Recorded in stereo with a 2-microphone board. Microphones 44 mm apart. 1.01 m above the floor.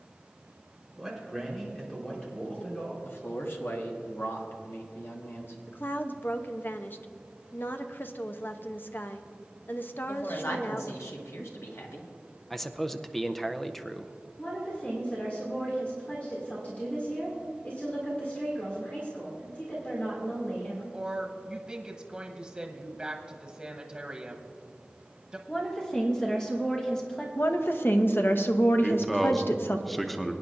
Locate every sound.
1.0 s a man speaking: 5° right (ahead or behind), 4 m; by 2.9 s 35° left (ahead or behind), 4.5 m
3.0 s a man speaking: 55° left (ahead or behind), 1.4 m
5.7 s a woman speaking: 45° left (ahead or behind), 0.7 m
10.1 s a woman speaking: 80° left, 1.8 m
12.5 s a man speaking: 5° left (ahead or behind), 0.5 m
14.4 s a woman speaking: 35° left (ahead or behind), 2.5 m
20.9 s a woman speaking: 20° right (ahead or behind), 1.0 m
25.5 s a woman speaking: 15° left (ahead or behind), 1.2 m
27.4 s a woman speaking: 55° left (ahead or behind), 0.9 m
28.8 s a man speaking: centre (ahead or behind), 0.7 m